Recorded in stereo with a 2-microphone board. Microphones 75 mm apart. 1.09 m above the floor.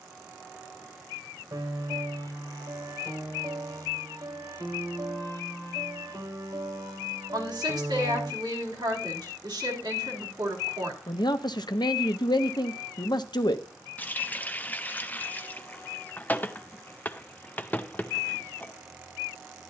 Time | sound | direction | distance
1.5 | a piano | 65° right (ahead or behind) | 1.7 m
7.3 | a woman speaking | 65° right (ahead or behind) | 4 m
11.1 | a man speaking | 70° left (ahead or behind) | 0.8 m
14.0 | a running tap | 25° left (ahead or behind) | 0.5 m